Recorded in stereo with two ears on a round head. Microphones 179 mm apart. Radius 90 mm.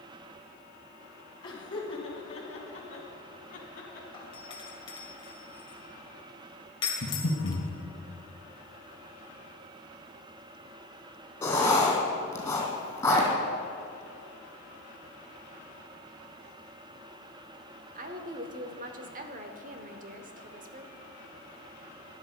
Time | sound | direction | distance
1.4 | laughter | 20° left (ahead or behind) | 3.5 m
4.1 | a doorbell | 25° left (ahead or behind) | 2.5 m
7.0 | breathing | 40° left (ahead or behind) | 2 m
11.4 | writing | 10° left (ahead or behind) | 3.5 m
17.9 | a woman speaking | 40° right (ahead or behind) | 1.1 m